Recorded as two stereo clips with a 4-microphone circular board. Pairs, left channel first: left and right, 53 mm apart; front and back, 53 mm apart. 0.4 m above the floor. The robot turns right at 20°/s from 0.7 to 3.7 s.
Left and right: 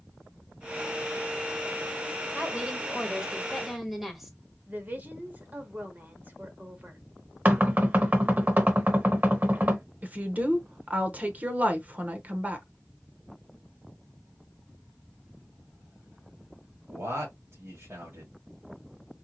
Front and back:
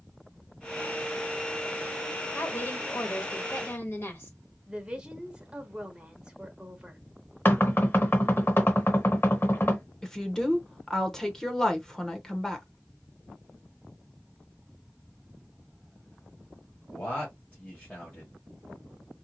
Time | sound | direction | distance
2.3 | a woman speaking | 30° right | 1.5 m
4.7 | a woman speaking | 115° right | 1.2 m
7.5 | knocking | 40° right | 0.9 m
10.0 | a woman speaking | 70° right | 0.8 m
16.9 | a man speaking | 65° right | 2 m